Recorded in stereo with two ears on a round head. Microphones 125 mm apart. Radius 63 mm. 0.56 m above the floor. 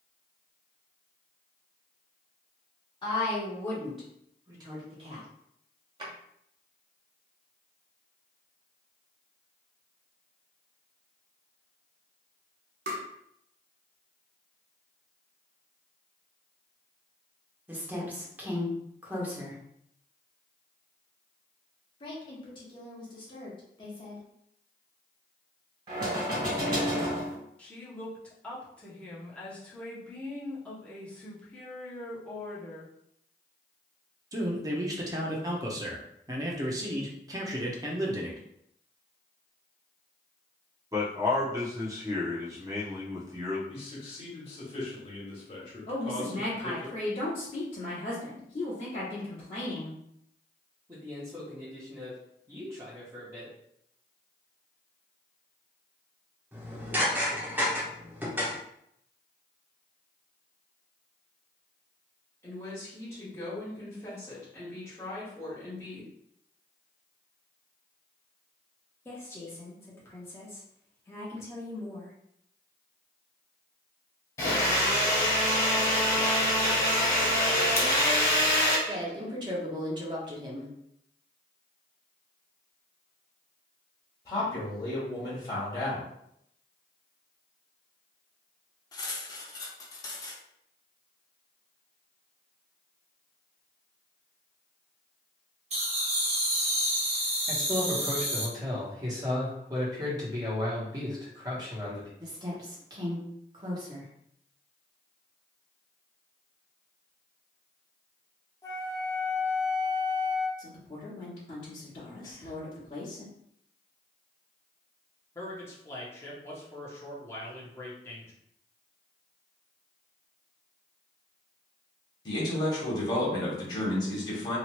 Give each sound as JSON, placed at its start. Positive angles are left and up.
{"t": 3.0, "sound": "a woman speaking", "side_deg": 35, "distance_m": 1.5}
{"t": 6.0, "sound": "a drawer", "side_deg": -30, "distance_m": 0.9}
{"t": 12.9, "sound": "tapping", "side_deg": -75, "distance_m": 1.2}
{"t": 17.7, "sound": "a woman speaking", "side_deg": -15, "distance_m": 1.1}
{"t": 22.0, "sound": "a woman speaking", "side_deg": 35, "distance_m": 1.1}
{"t": 25.9, "sound": "knocking", "side_deg": -30, "distance_m": 1.6}
{"t": 27.6, "sound": "a woman speaking", "side_deg": 10, "distance_m": 1.0}
{"t": 34.3, "sound": "a man speaking", "side_deg": -25, "distance_m": 0.6}
{"t": 40.9, "sound": "a man speaking", "side_deg": -25, "distance_m": 0.9}
{"t": 43.7, "sound": "a man speaking", "side_deg": 40, "distance_m": 1.3}
{"t": 45.9, "sound": "a woman speaking", "side_deg": 45, "distance_m": 1.2}
{"t": 50.9, "sound": "a man speaking", "side_deg": -20, "distance_m": 0.8}
{"t": 56.5, "sound": "dishes clattering", "side_deg": -15, "distance_m": 0.9}
{"t": 62.4, "sound": "a woman speaking", "side_deg": 20, "distance_m": 1.7}
{"t": 69.0, "sound": "a woman speaking", "side_deg": 20, "distance_m": 1.0}
{"t": 74.4, "sound": "a blender", "side_deg": 20, "distance_m": 1.8}
{"t": 78.9, "sound": "a woman speaking", "side_deg": -30, "distance_m": 0.8}
{"t": 84.2, "sound": "a man speaking", "side_deg": 30, "distance_m": 1.3}
{"t": 88.9, "sound": "cutlery clinking", "side_deg": 25, "distance_m": 0.7}
{"t": 95.7, "sound": "laughter", "side_deg": -45, "distance_m": 1.5}
{"t": 97.5, "sound": "a man speaking", "side_deg": -25, "distance_m": 1.1}
{"t": 102.2, "sound": "a woman speaking", "side_deg": -30, "distance_m": 1.0}
{"t": 108.6, "sound": "a flute", "side_deg": 20, "distance_m": 0.5}
{"t": 110.6, "sound": "a woman speaking", "side_deg": 35, "distance_m": 1.3}
{"t": 112.2, "sound": "whispering", "side_deg": 25, "distance_m": 0.7}
{"t": 115.3, "sound": "a man speaking", "side_deg": 20, "distance_m": 1.0}
{"t": 122.2, "sound": "a man speaking", "side_deg": 30, "distance_m": 1.2}